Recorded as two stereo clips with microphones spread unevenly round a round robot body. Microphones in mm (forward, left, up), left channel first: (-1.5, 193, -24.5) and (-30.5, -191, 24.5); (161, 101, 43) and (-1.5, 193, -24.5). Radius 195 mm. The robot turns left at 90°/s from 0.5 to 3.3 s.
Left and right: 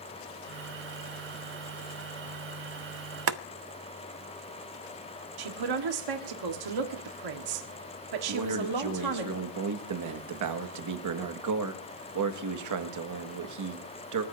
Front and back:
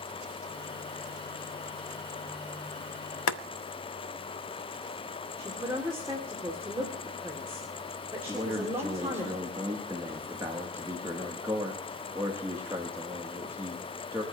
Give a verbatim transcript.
She put on her spectacles to look at the prince, but she was a long time ago. I wondered if Julius really believed the man devoured to be Bernard Gore, or if he was trying to tell her that he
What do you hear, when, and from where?
3.3 s boiling: 35° right, 0.5 m; by 3.4 s 40° right, 0.5 m
5.4 s a man speaking: 130° right, 1.7 m
8.3 s a man speaking: 140° right, 1.8 m